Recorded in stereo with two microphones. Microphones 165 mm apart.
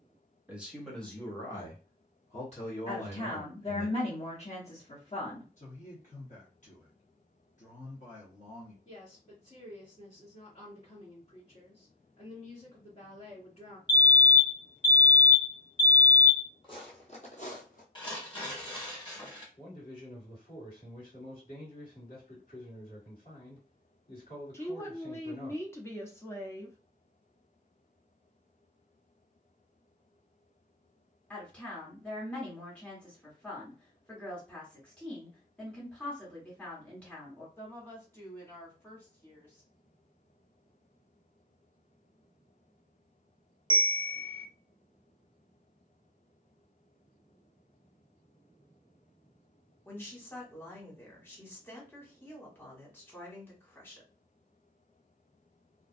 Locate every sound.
0.5 s a man speaking: 10° right (ahead or behind), 1.1 m; by 3.9 s 60° left (ahead or behind), 2 m
2.9 s a woman speaking: 40° left (ahead or behind), 1.2 m
5.6 s a man speaking: 50° left (ahead or behind), 0.9 m
8.8 s a woman speaking: 40° left (ahead or behind), 1.3 m
13.9 s a fire alarm: 25° left (ahead or behind), 1.6 m
16.6 s footsteps: 30° left (ahead or behind), 1.2 m; by 17.9 s 60° left (ahead or behind), 1.3 m
17.9 s tearing paper: 25° left (ahead or behind), 1.1 m
19.6 s a man speaking: 55° left (ahead or behind), 2 m
24.5 s a woman speaking: 15° left (ahead or behind), 0.5 m
31.3 s a woman speaking: 10° left (ahead or behind), 1.5 m
37.6 s a woman speaking: 15° left (ahead or behind), 1.3 m
43.7 s a bell: 30° right (ahead or behind), 0.6 m
49.9 s a woman speaking: 15° left (ahead or behind), 1.3 m